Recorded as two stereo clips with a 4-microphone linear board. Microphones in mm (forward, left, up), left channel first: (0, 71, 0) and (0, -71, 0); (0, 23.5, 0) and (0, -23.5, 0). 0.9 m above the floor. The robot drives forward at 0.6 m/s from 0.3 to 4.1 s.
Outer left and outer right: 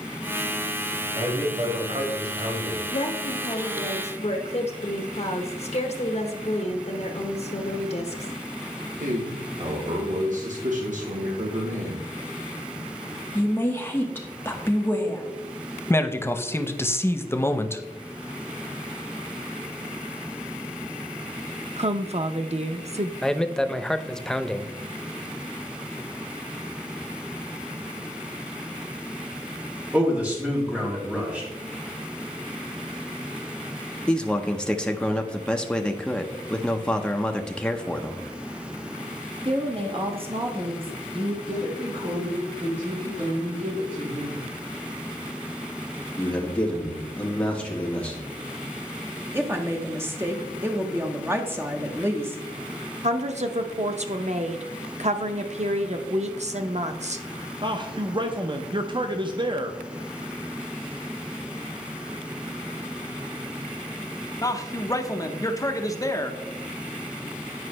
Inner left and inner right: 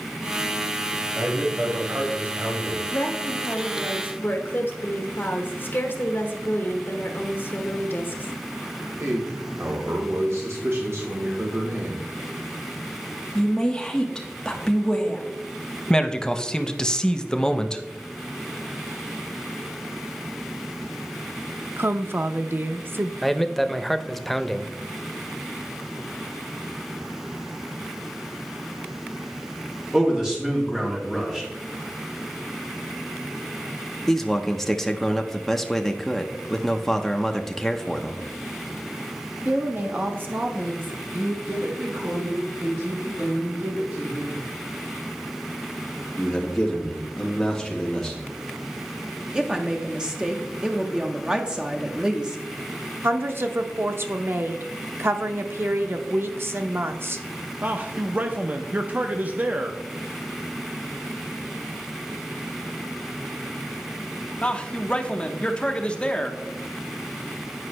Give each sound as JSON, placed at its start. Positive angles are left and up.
{"t": 1.1, "sound": "a man speaking", "side_deg": -45, "distance_m": 4.0}
{"t": 2.9, "sound": "a woman speaking", "side_deg": 45, "distance_m": 1.1}
{"t": 9.0, "sound": "a man speaking", "side_deg": -60, "distance_m": 1.5}
{"t": 13.3, "sound": "a woman speaking", "side_deg": 15, "distance_m": 1.3}
{"t": 15.9, "sound": "a man speaking", "side_deg": 15, "distance_m": 0.6}
{"t": 21.8, "sound": "a woman speaking", "side_deg": -50, "distance_m": 0.5}
{"t": 23.2, "sound": "a man speaking", "side_deg": 5, "distance_m": 0.5}
{"t": 29.9, "sound": "a man speaking", "side_deg": -10, "distance_m": 2.5}
{"t": 34.1, "sound": "a man speaking", "side_deg": 5, "distance_m": 0.6}
{"t": 39.5, "sound": "a woman speaking", "side_deg": -40, "distance_m": 1.2}
{"t": 41.5, "sound": "a woman speaking", "side_deg": -70, "distance_m": 4.5}
{"t": 46.2, "sound": "a man speaking", "side_deg": 10, "distance_m": 2.0}
{"t": 49.3, "sound": "a woman speaking", "side_deg": -15, "distance_m": 1.0}
{"t": 53.0, "sound": "a woman speaking", "side_deg": -50, "distance_m": 0.7}
{"t": 57.6, "sound": "a man speaking", "side_deg": -35, "distance_m": 0.6}
{"t": 64.4, "sound": "a man speaking", "side_deg": 25, "distance_m": 0.7}